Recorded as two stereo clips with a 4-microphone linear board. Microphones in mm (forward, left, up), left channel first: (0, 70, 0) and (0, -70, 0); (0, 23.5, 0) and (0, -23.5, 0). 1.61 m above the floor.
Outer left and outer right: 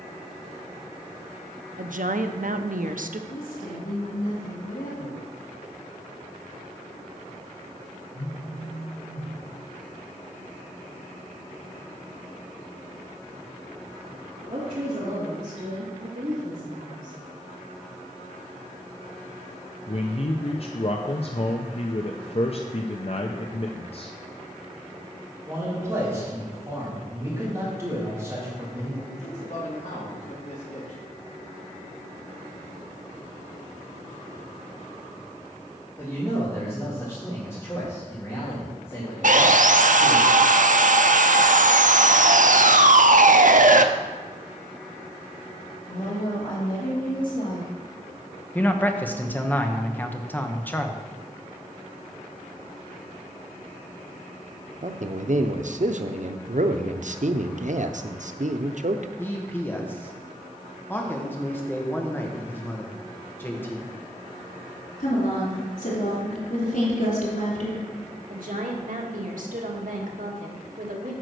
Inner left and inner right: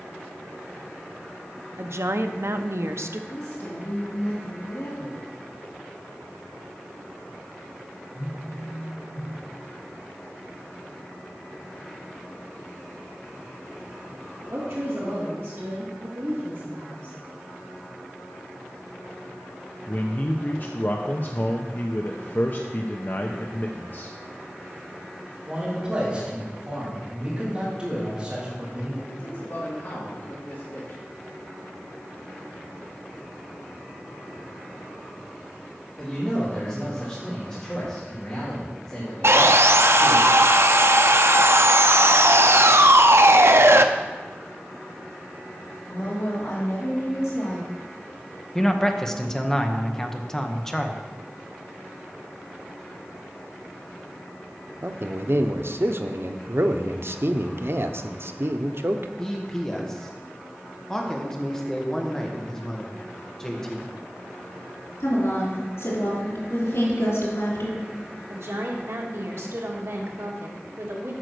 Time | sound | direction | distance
1.8 | a woman speaking | 70° right (ahead or behind) | 0.6 m
3.3 | a woman speaking | 80° left | 1.5 m
8.1 | a phone buzzing | 70° left (ahead or behind) | 2.5 m
14.4 | a woman speaking | 45° right (ahead or behind) | 3 m
19.9 | a man speaking | 45° left (ahead or behind) | 0.6 m
25.5 | a man speaking | 20° right (ahead or behind) | 3.5 m
29.1 | a man speaking | 55° left (ahead or behind) | 3 m
36.0 | a man speaking | 20° left (ahead or behind) | 3 m
39.2 | sawing | 65° right (ahead or behind) | 0.5 m
45.9 | a woman speaking | 80° left | 2 m
48.5 | a man speaking | 10° left (ahead or behind) | 0.9 m
54.8 | a man speaking | 60° right (ahead or behind) | 0.6 m
59.2 | a man speaking | 15° left (ahead or behind) | 1.6 m
65.0 | a woman speaking | 70° left (ahead or behind) | 3.5 m
68.3 | a woman speaking | 70° right (ahead or behind) | 1.8 m